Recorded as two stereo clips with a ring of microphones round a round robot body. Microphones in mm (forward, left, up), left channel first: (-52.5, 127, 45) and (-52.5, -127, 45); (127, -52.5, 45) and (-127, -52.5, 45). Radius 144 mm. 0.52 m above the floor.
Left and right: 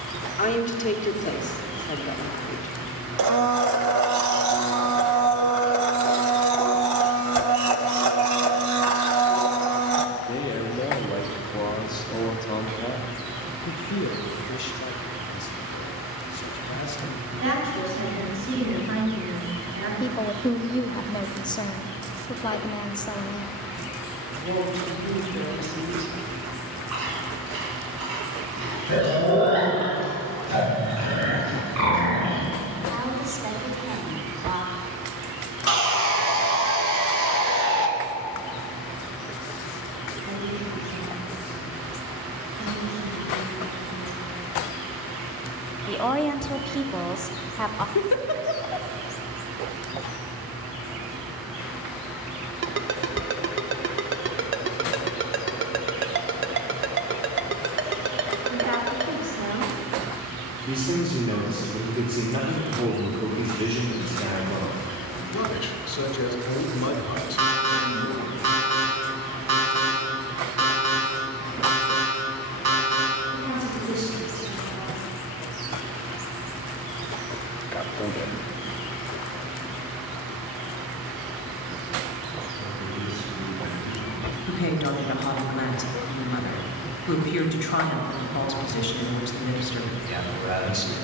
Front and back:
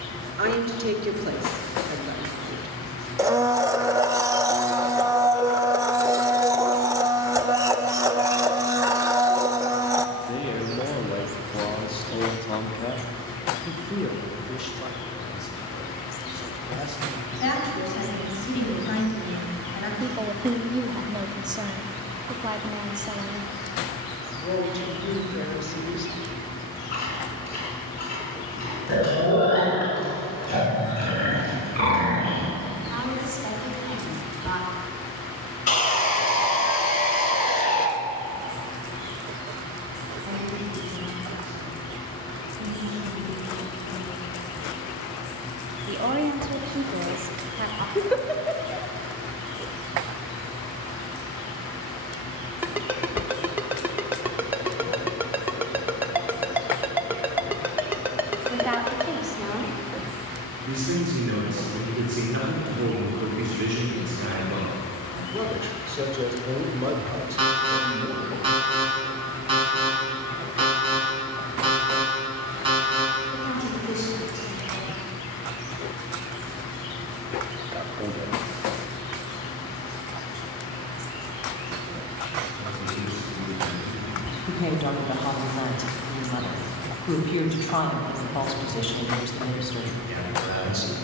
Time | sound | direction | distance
0.4 | a woman speaking | 140° left | 1.3 m
3.2 | a blender | 100° right | 0.6 m
10.2 | a man speaking | 40° left | 1.0 m
13.5 | a man speaking | 95° left | 1.0 m
17.3 | a woman speaking | 45° right | 4 m
20.0 | a woman speaking | 135° left | 0.6 m
24.4 | a woman speaking | 40° right | 2.5 m
26.9 | chewing | 55° right | 5.5 m
32.9 | a woman speaking | 155° right | 3 m
35.7 | sawing | 60° right | 1.1 m
40.2 | a woman speaking | 130° right | 3.5 m
45.9 | a woman speaking | 175° left | 0.9 m
48.0 | a giggle | 85° left | 0.6 m
52.6 | a ringtone | 100° right | 0.9 m
58.5 | a woman speaking | 90° right | 1.7 m
60.7 | a man speaking | 155° right | 2 m
65.3 | a man speaking | 100° left | 1.5 m
67.4 | an alarm | 110° right | 4.5 m
73.3 | a woman speaking | 60° right | 2.5 m
77.7 | a man speaking | 160° left | 0.9 m
82.6 | a man speaking | 120° right | 3 m
84.5 | a woman speaking | 65° left | 1.4 m
90.0 | a man speaking | 150° right | 3 m